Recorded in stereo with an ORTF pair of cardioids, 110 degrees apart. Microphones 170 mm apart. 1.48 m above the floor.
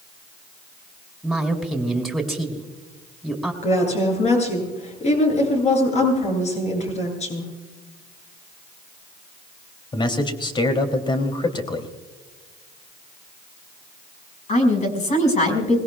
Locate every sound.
1.2 s a woman speaking: straight ahead, 4.5 m
3.6 s a woman speaking: 40° left, 9 m
9.9 s a man speaking: 25° left, 3.5 m
14.5 s a woman speaking: 45° left, 6 m